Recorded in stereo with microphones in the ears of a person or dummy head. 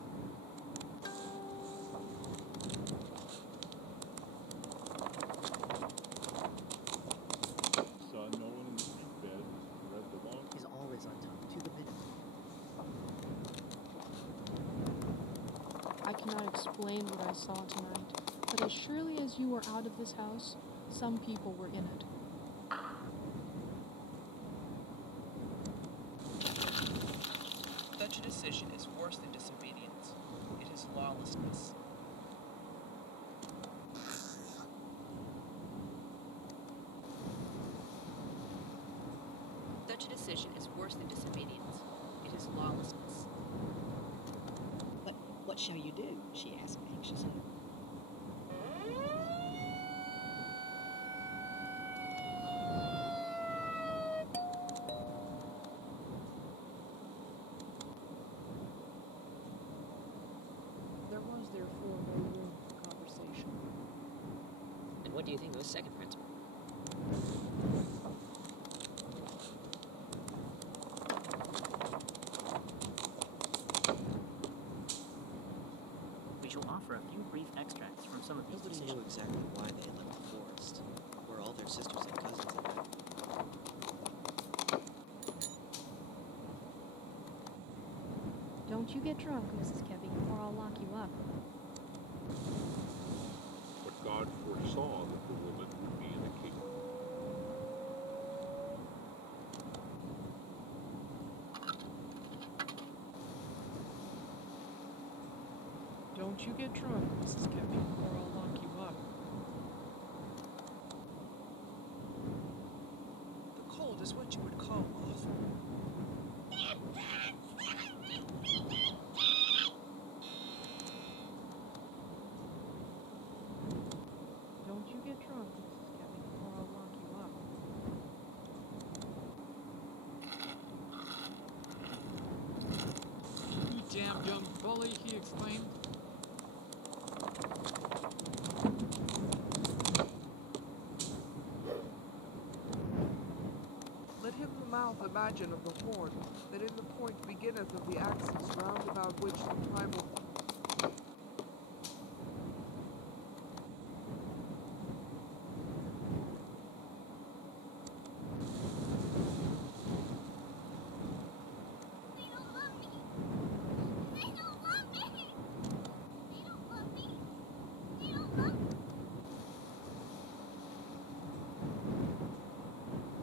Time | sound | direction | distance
1.1 | a guitar | 35° left (ahead or behind) | ?
7.9 | a man speaking | 40° right (ahead or behind) | ?
10.5 | a man speaking | 20° left (ahead or behind) | ?
16.0 | a woman speaking | 15° left (ahead or behind) | ?
22.7 | a clap | 10° right (ahead or behind) | ?
26.4 | crumpling | 25° left (ahead or behind) | ?
28.0 | a woman speaking | 45° right (ahead or behind) | ?
34.0 | a zipper | 85° right | ?
39.9 | a woman speaking | 50° right (ahead or behind) | ?
45.0 | a man speaking | 20° left (ahead or behind) | ?
48.5 | a siren | 55° right (ahead or behind) | ?
54.3 | a doorbell | 15° left (ahead or behind) | ?
61.1 | a woman speaking | 60° right (ahead or behind) | ?
65.0 | a man speaking | 45° right (ahead or behind) | ?
71.1 | chopping | 80° left | ?
76.4 | a man speaking | 90° right | ?
78.5 | a man speaking | 25° right (ahead or behind) | ?
85.2 | a bicycle bell | 30° right (ahead or behind) | ?
88.7 | a woman speaking | 20° right (ahead or behind) | ?
93.8 | a man speaking | 55° right (ahead or behind) | ?
96.6 | an alarm | 10° left (ahead or behind) | ?
101.5 | a dropped coin | 30° right (ahead or behind) | ?
106.1 | a woman speaking | 15° left (ahead or behind) | ?
113.6 | a woman speaking | 65° right (ahead or behind) | ?
116.5 | a scream | 30° right (ahead or behind) | ?
120.2 | a buzzer | 75° right (ahead or behind) | ?
124.6 | a woman speaking | 15° right (ahead or behind) | ?
130.2 | chewing | 25° right (ahead or behind) | ?
133.7 | a man speaking | 75° left (ahead or behind) | ?
138.6 | a thud | 10° right (ahead or behind) | ?
141.6 | a whoosh | 25° right (ahead or behind) | ?
144.2 | a woman speaking | 35° left (ahead or behind) | ?
162.2 | crying | 25° left (ahead or behind) | ?